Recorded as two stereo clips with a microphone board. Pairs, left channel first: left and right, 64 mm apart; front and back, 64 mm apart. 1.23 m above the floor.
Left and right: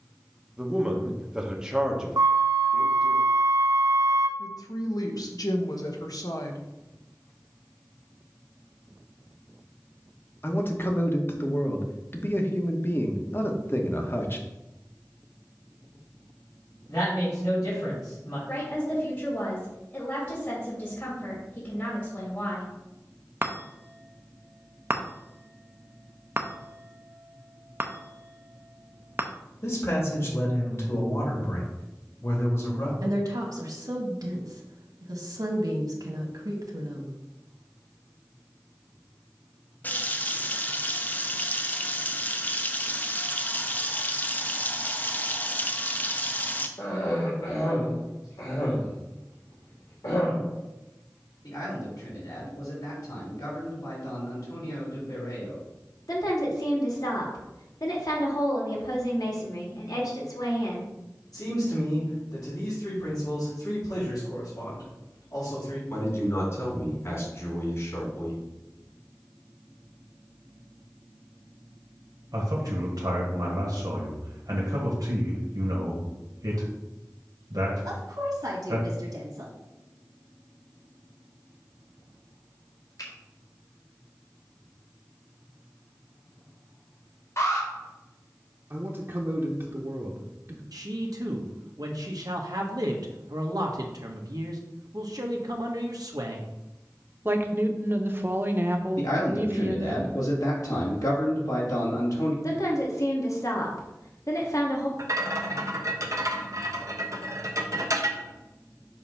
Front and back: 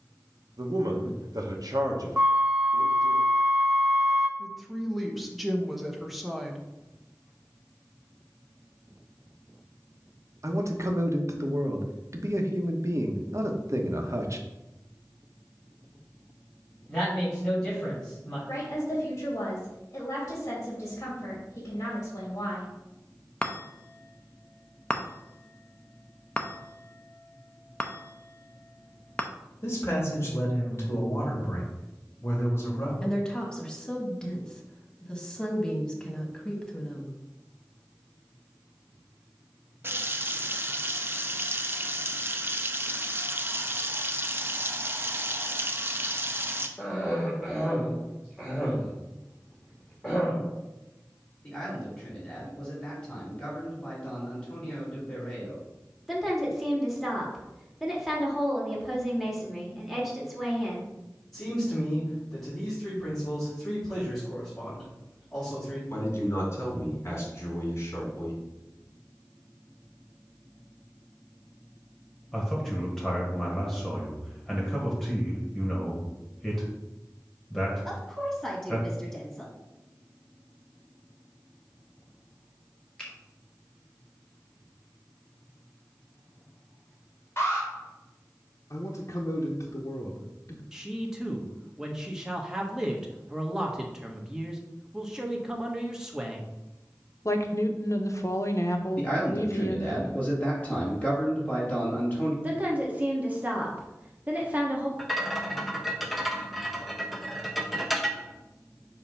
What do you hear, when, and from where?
0.6 s a man speaking: 170° right, 1.1 m
2.2 s a flute: 105° right, 0.6 m
4.4 s a woman speaking: 90° left, 1.1 m
10.4 s a man speaking: 140° left, 1.0 m
16.9 s a woman speaking: 80° left, 3.5 m
18.5 s a woman speaking: 45° left, 2.5 m
23.4 s a chime: 65° right, 0.6 m
29.6 s a man speaking: 45° left, 2.5 m
33.0 s a woman speaking: 80° right, 1.6 m
39.8 s a running tap: 140° left, 0.6 m
46.8 s a cough: 80° left, 2.5 m
51.4 s a man speaking: 70° left, 3.5 m
56.1 s a woman speaking: 90° left, 2 m
61.3 s a man speaking: 80° left, 3.5 m
65.9 s a man speaking: 45° left, 3.5 m
72.3 s a man speaking: 85° right, 1.7 m
77.8 s a woman speaking: 85° right, 2.0 m
83.0 s a finger snap: 75° left, 2 m
87.4 s an alarm: 50° left, 3 m
88.7 s a man speaking: 40° right, 0.9 m
90.7 s a man speaking: 100° right, 1.2 m
97.2 s a woman speaking: 40° right, 0.9 m
99.0 s a man speaking: 65° left, 2.5 m
102.4 s a woman speaking: 115° left, 1.2 m
105.0 s a rattle: 95° right, 0.8 m